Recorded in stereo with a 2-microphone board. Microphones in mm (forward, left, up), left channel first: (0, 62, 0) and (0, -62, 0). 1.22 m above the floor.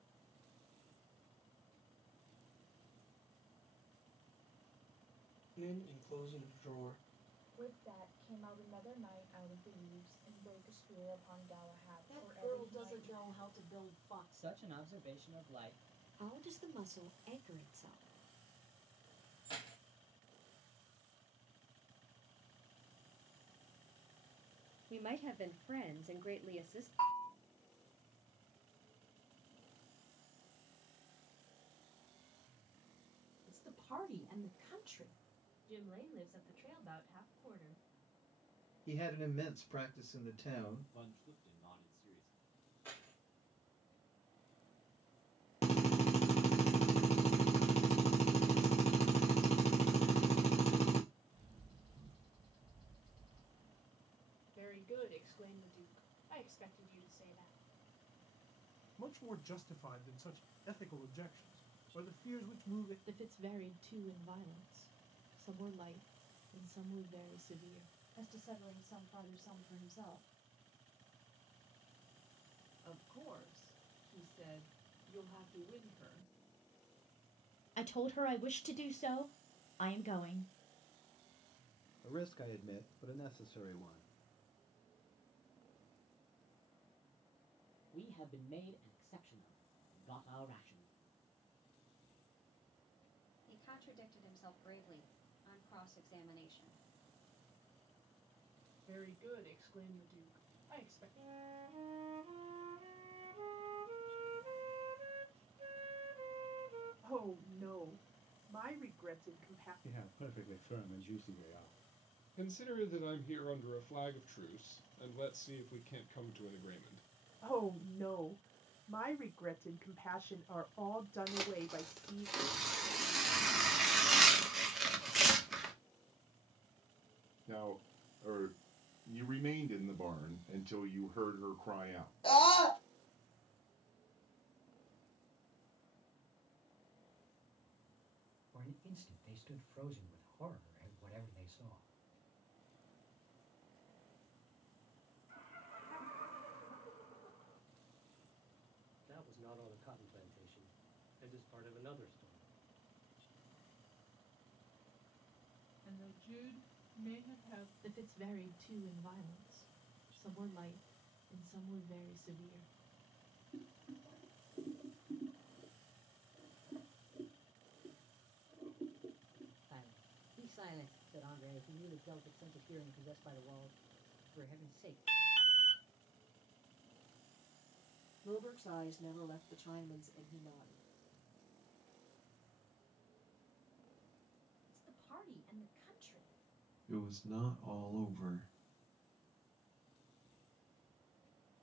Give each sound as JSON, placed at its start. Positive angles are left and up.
{"t": 5.6, "sound": "a drawer", "side_deg": 60, "distance_m": 0.7}
{"t": 7.6, "sound": "a woman speaking", "side_deg": -15, "distance_m": 2.0}
{"t": 12.1, "sound": "a woman speaking", "side_deg": 50, "distance_m": 1.6}
{"t": 14.3, "sound": "a man speaking", "side_deg": -60, "distance_m": 1.0}
{"t": 16.2, "sound": "a woman speaking", "side_deg": -65, "distance_m": 0.9}
{"t": 19.4, "sound": "keys jangling", "side_deg": 40, "distance_m": 1.4}
{"t": 24.9, "sound": "a woman speaking", "side_deg": -70, "distance_m": 0.7}
{"t": 27.0, "sound": "a bell", "side_deg": 45, "distance_m": 1.8}
{"t": 33.5, "sound": "a woman speaking", "side_deg": -5, "distance_m": 1.1}
{"t": 35.7, "sound": "a woman speaking", "side_deg": -10, "distance_m": 2.0}
{"t": 38.9, "sound": "a man speaking", "side_deg": 65, "distance_m": 1.3}
{"t": 40.9, "sound": "a man speaking", "side_deg": 60, "distance_m": 1.3}
{"t": 42.9, "sound": "keys jangling", "side_deg": 20, "distance_m": 2.0}
{"t": 45.6, "sound": "a drill", "side_deg": 60, "distance_m": 0.9}
{"t": 51.3, "sound": "a bird", "side_deg": -40, "distance_m": 1.6}
{"t": 54.6, "sound": "a woman speaking", "side_deg": 85, "distance_m": 1.4}
{"t": 59.0, "sound": "a man speaking", "side_deg": 30, "distance_m": 0.8}
{"t": 63.1, "sound": "a woman speaking", "side_deg": -55, "distance_m": 0.9}
{"t": 68.2, "sound": "a woman speaking", "side_deg": 35, "distance_m": 1.7}
{"t": 72.8, "sound": "a woman speaking", "side_deg": 5, "distance_m": 2.0}
{"t": 77.8, "sound": "a woman speaking", "side_deg": 70, "distance_m": 0.7}
{"t": 82.0, "sound": "a man speaking", "side_deg": 40, "distance_m": 0.6}
{"t": 87.9, "sound": "a man speaking", "side_deg": 65, "distance_m": 0.7}
{"t": 93.5, "sound": "a woman speaking", "side_deg": 35, "distance_m": 1.6}
{"t": 98.9, "sound": "a woman speaking", "side_deg": -25, "distance_m": 2.0}
{"t": 101.2, "sound": "a flute", "side_deg": -50, "distance_m": 0.6}
{"t": 107.0, "sound": "a woman speaking", "side_deg": -10, "distance_m": 1.9}
{"t": 109.8, "sound": "a man speaking", "side_deg": 70, "distance_m": 0.7}
{"t": 112.4, "sound": "a man speaking", "side_deg": 85, "distance_m": 0.7}
{"t": 117.4, "sound": "a woman speaking", "side_deg": 20, "distance_m": 0.8}
{"t": 121.3, "sound": "tearing paper", "side_deg": 0, "distance_m": 0.8}
{"t": 127.5, "sound": "a man speaking", "side_deg": -40, "distance_m": 0.9}
{"t": 132.2, "sound": "a scream", "side_deg": 45, "distance_m": 0.5}
{"t": 138.5, "sound": "a man speaking", "side_deg": -15, "distance_m": 2.0}
{"t": 145.3, "sound": "laughter", "side_deg": 85, "distance_m": 1.0}
{"t": 149.0, "sound": "a man speaking", "side_deg": -25, "distance_m": 1.9}
{"t": 155.8, "sound": "a woman speaking", "side_deg": 20, "distance_m": 2.5}
{"t": 157.8, "sound": "a woman speaking", "side_deg": -10, "distance_m": 2.0}
{"t": 163.5, "sound": "boiling", "side_deg": -20, "distance_m": 1.9}
{"t": 169.7, "sound": "a man speaking", "side_deg": -35, "distance_m": 1.1}
{"t": 175.1, "sound": "an alarm", "side_deg": 65, "distance_m": 0.5}
{"t": 178.2, "sound": "a woman speaking", "side_deg": 55, "distance_m": 1.4}
{"t": 184.7, "sound": "a woman speaking", "side_deg": 5, "distance_m": 2.0}
{"t": 186.9, "sound": "a man speaking", "side_deg": 0, "distance_m": 1.4}